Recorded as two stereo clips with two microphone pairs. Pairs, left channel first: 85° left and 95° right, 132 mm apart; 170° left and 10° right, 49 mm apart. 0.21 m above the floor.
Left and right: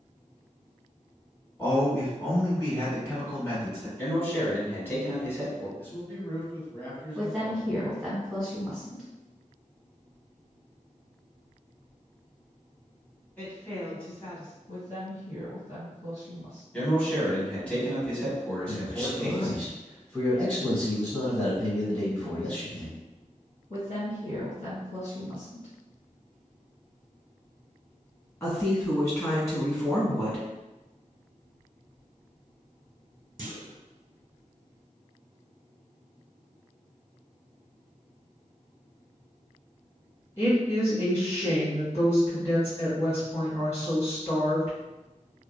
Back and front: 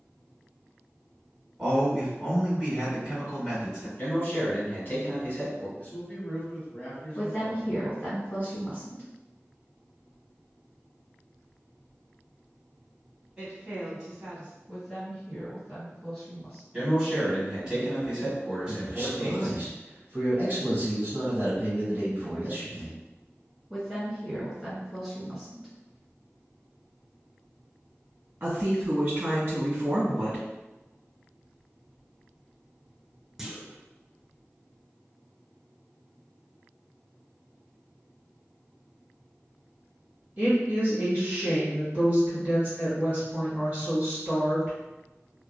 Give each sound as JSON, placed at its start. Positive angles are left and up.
{"t": 1.6, "sound": "a man speaking", "azimuth_deg": 60, "distance_m": 1.6}
{"t": 4.0, "sound": "a man speaking", "azimuth_deg": 150, "distance_m": 1.4}
{"t": 5.8, "sound": "a man speaking", "azimuth_deg": 145, "distance_m": 1.1}
{"t": 7.2, "sound": "a woman speaking", "azimuth_deg": 170, "distance_m": 1.6}
{"t": 13.4, "sound": "a woman speaking", "azimuth_deg": 30, "distance_m": 1.4}
{"t": 14.7, "sound": "a woman speaking", "azimuth_deg": 75, "distance_m": 1.9}
{"t": 16.7, "sound": "a man speaking", "azimuth_deg": 25, "distance_m": 1.1}
{"t": 18.7, "sound": "a man speaking", "azimuth_deg": 15, "distance_m": 1.8}
{"t": 23.7, "sound": "a woman speaking", "azimuth_deg": 80, "distance_m": 1.8}
{"t": 28.4, "sound": "a woman speaking", "azimuth_deg": 25, "distance_m": 2.0}
{"t": 33.4, "sound": "a clunk", "azimuth_deg": -90, "distance_m": 0.5}
{"t": 40.4, "sound": "a woman speaking", "azimuth_deg": 30, "distance_m": 2.0}